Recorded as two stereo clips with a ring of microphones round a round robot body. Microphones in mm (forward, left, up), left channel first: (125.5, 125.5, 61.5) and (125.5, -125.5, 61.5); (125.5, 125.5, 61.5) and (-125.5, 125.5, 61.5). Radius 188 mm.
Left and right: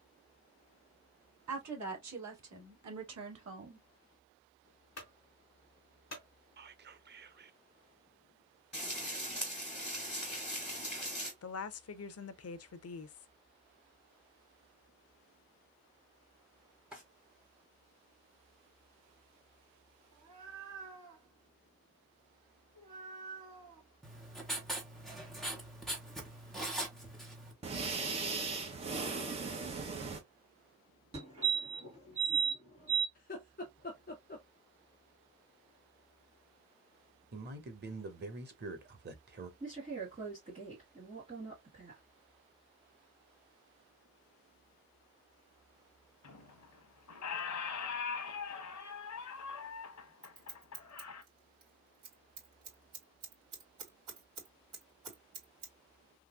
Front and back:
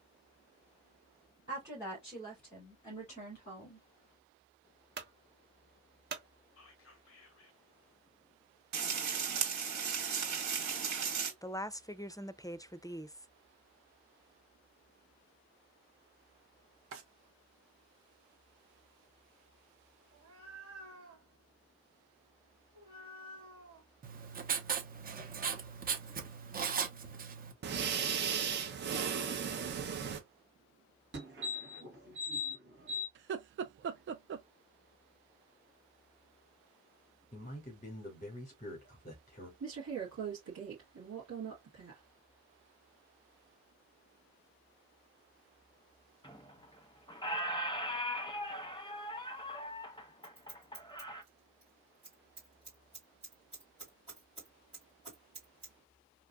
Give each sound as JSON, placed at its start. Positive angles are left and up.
{"t": 1.5, "sound": "a woman speaking", "azimuth_deg": -100, "distance_m": 2.5}
{"t": 5.0, "sound": "a clunk", "azimuth_deg": 140, "distance_m": 1.0}
{"t": 6.6, "sound": "whispering", "azimuth_deg": -40, "distance_m": 0.8}
{"t": 8.7, "sound": "frying", "azimuth_deg": 180, "distance_m": 2.0}
{"t": 11.4, "sound": "a woman speaking", "azimuth_deg": 75, "distance_m": 0.6}
{"t": 16.9, "sound": "a drawer", "azimuth_deg": -175, "distance_m": 0.6}
{"t": 20.1, "sound": "a cat meowing", "azimuth_deg": -130, "distance_m": 2.0}
{"t": 24.0, "sound": "writing", "azimuth_deg": 175, "distance_m": 0.9}
{"t": 27.6, "sound": "breathing", "azimuth_deg": -150, "distance_m": 0.6}
{"t": 31.1, "sound": "a fire alarm", "azimuth_deg": -155, "distance_m": 1.9}
{"t": 33.1, "sound": "laughter", "azimuth_deg": 140, "distance_m": 0.5}
{"t": 37.3, "sound": "a man speaking", "azimuth_deg": -55, "distance_m": 1.3}
{"t": 39.6, "sound": "a woman speaking", "azimuth_deg": -160, "distance_m": 1.6}
{"t": 46.2, "sound": "a squeak", "azimuth_deg": 75, "distance_m": 0.8}
{"t": 50.2, "sound": "scissors", "azimuth_deg": -110, "distance_m": 2.5}